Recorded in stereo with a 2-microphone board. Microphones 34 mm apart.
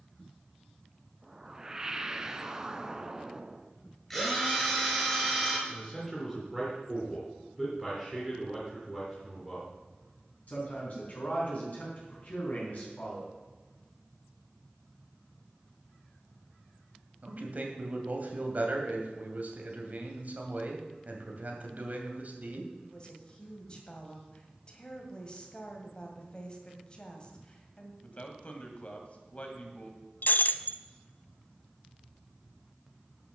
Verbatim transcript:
In the center was a bright oval, lit by shaded electric lights from above. Sometimes the Torajas attempt to procure rain to follow. Don't you think we would both feel better if we was to intervene in some way and prevent the doing of this deed? He was a huge fellow, terribly scarred about the face and chest, and without thunderclaps, lightning bolt.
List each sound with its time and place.
1.2 s a whoosh: 20° right (ahead or behind), 0.7 m
4.1 s a drill: 5° left (ahead or behind), 4 m
5.7 s a man speaking: 5° right (ahead or behind), 3.5 m
10.5 s a man speaking: 45° left (ahead or behind), 4 m
17.2 s a man speaking: 50° right (ahead or behind), 2.5 m
22.8 s a woman speaking: 25° left (ahead or behind), 2.0 m
28.0 s a man speaking: 40° left (ahead or behind), 2 m
30.2 s breaking glass: 60° left (ahead or behind), 0.6 m